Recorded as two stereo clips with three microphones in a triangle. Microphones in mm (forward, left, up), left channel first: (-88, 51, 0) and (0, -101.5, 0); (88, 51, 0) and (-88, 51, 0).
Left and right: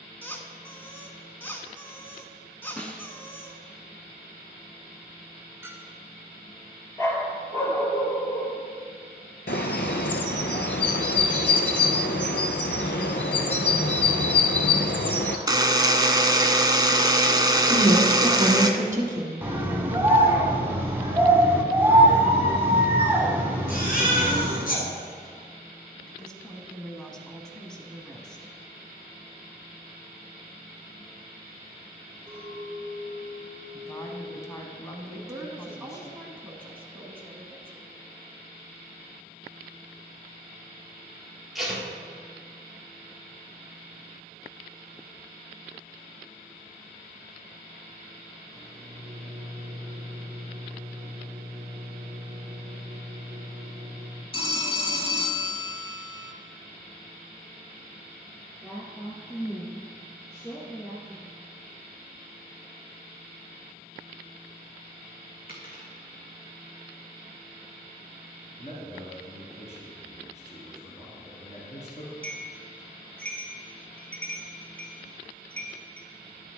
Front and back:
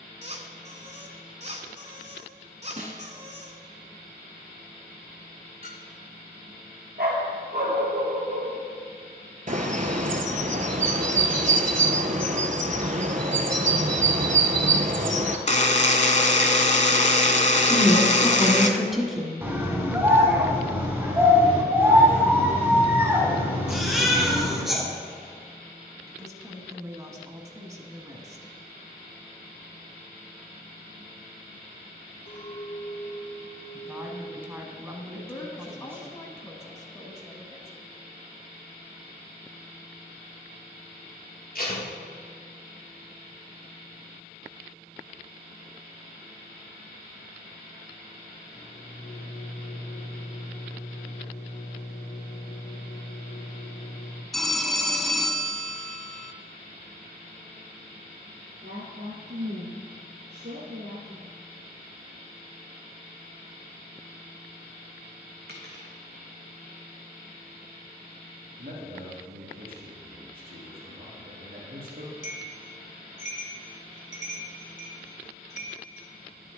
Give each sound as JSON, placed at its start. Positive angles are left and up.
{"t": 0.2, "sound": "a squeak", "azimuth_deg": -165, "distance_m": 0.9}
{"t": 2.8, "sound": "a snare drum", "azimuth_deg": -160, "distance_m": 1.1}
{"t": 5.6, "sound": "a clink", "azimuth_deg": 15, "distance_m": 1.0}
{"t": 7.0, "sound": "a dog barking", "azimuth_deg": -165, "distance_m": 1.3}
{"t": 9.5, "sound": "a bird", "azimuth_deg": 135, "distance_m": 0.7}
{"t": 15.5, "sound": "a buzzer", "azimuth_deg": -10, "distance_m": 0.6}
{"t": 17.7, "sound": "a woman speaking", "azimuth_deg": -95, "distance_m": 1.1}
{"t": 19.4, "sound": "a scream", "azimuth_deg": -120, "distance_m": 1.3}
{"t": 23.7, "sound": "a baby crying", "azimuth_deg": 90, "distance_m": 2.0}
{"t": 26.1, "sound": "a woman speaking", "azimuth_deg": -160, "distance_m": 1.0}
{"t": 32.3, "sound": "a clink", "azimuth_deg": 40, "distance_m": 2.0}
{"t": 33.7, "sound": "a woman speaking", "azimuth_deg": 135, "distance_m": 1.0}
{"t": 35.1, "sound": "a woman speaking", "azimuth_deg": 0, "distance_m": 1.0}
{"t": 41.5, "sound": "tape being pulled", "azimuth_deg": 30, "distance_m": 2.0}
{"t": 48.5, "sound": "a microwave", "azimuth_deg": 15, "distance_m": 3.0}
{"t": 54.3, "sound": "a phone ringing", "azimuth_deg": 85, "distance_m": 0.7}
{"t": 58.6, "sound": "a woman speaking", "azimuth_deg": -160, "distance_m": 3.0}
{"t": 65.5, "sound": "a dropped coin", "azimuth_deg": 155, "distance_m": 2.5}
{"t": 68.6, "sound": "a man speaking", "azimuth_deg": 165, "distance_m": 2.5}
{"t": 72.2, "sound": "a bell", "azimuth_deg": 40, "distance_m": 1.0}